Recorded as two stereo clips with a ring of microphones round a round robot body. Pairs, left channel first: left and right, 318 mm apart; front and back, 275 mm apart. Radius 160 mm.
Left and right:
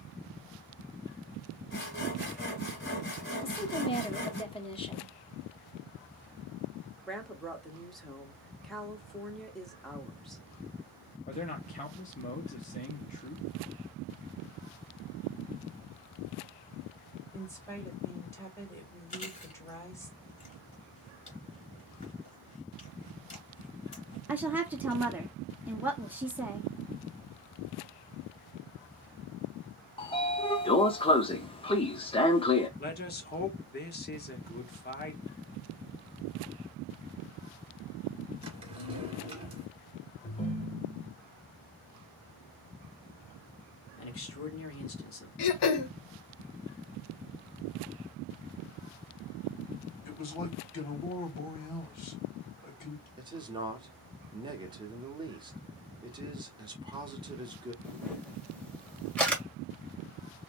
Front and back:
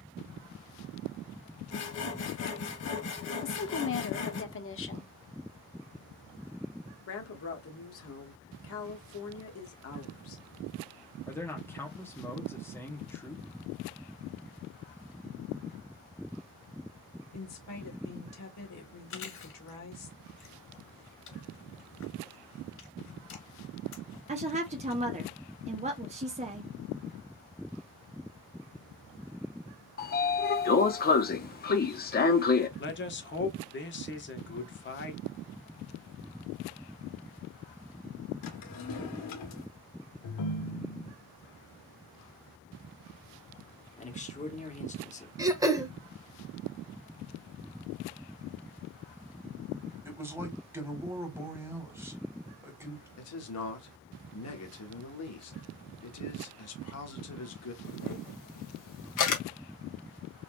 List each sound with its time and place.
1.7 s sawing: 30° left, 2.5 m
3.4 s a woman speaking: 20° left, 1.2 m
7.1 s a woman speaking: straight ahead, 1.2 m
11.3 s a man speaking: 70° left, 1.2 m
17.3 s a woman speaking: 10° left, 2.5 m
19.1 s chewing: 20° left, 2.5 m
24.3 s a woman speaking: 165° right, 1.0 m
30.0 s a sliding door: 25° left, 0.7 m
32.8 s a man speaking: 35° left, 1.3 m
38.4 s a drawer: 15° right, 1.9 m
40.2 s a ringtone: 20° left, 0.7 m
44.0 s a man speaking: 55° left, 1.8 m
45.4 s throat clearing: 100° left, 0.9 m
50.0 s a man speaking: 105° left, 2 m
53.2 s a man speaking: 15° right, 1.0 m
57.8 s a camera shutter: 5° left, 1.5 m